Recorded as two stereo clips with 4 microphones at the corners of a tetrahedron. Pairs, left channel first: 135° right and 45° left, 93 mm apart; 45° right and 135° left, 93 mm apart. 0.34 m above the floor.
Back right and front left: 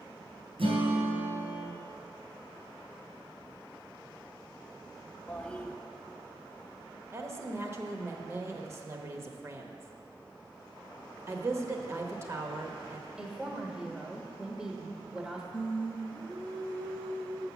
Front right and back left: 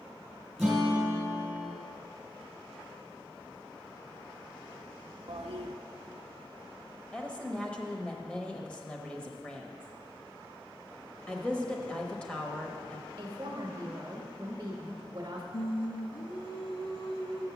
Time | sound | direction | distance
0.6 | a guitar | 45° left | 3 m
5.3 | a toilet flushing | 150° left | 0.5 m
7.1 | a woman speaking | 25° left | 0.9 m
13.2 | a woman speaking | 125° left | 1.0 m
15.5 | singing | 65° right | 0.7 m